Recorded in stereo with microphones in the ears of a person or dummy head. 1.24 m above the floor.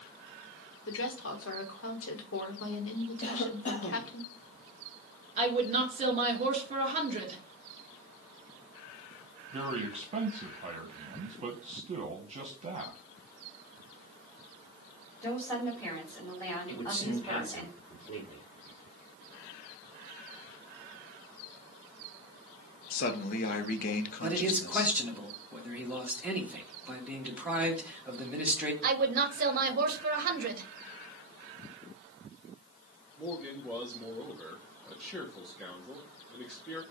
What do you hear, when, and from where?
0.9 s a woman speaking: 75° left (ahead or behind), 1.1 m
3.2 s a cough: 40° left (ahead or behind), 1.1 m
5.4 s a woman speaking: 40° right (ahead or behind), 1.9 m
9.5 s a man speaking: 35° right (ahead or behind), 0.8 m
15.2 s a woman speaking: 20° left (ahead or behind), 2 m
16.7 s a man speaking: 40° left (ahead or behind), 2 m
22.9 s a man speaking: 50° left (ahead or behind), 0.7 m
24.2 s a man speaking: 10° right (ahead or behind), 1.3 m
28.8 s a woman speaking: 50° right (ahead or behind), 0.9 m
33.2 s a man speaking: centre (ahead or behind), 0.8 m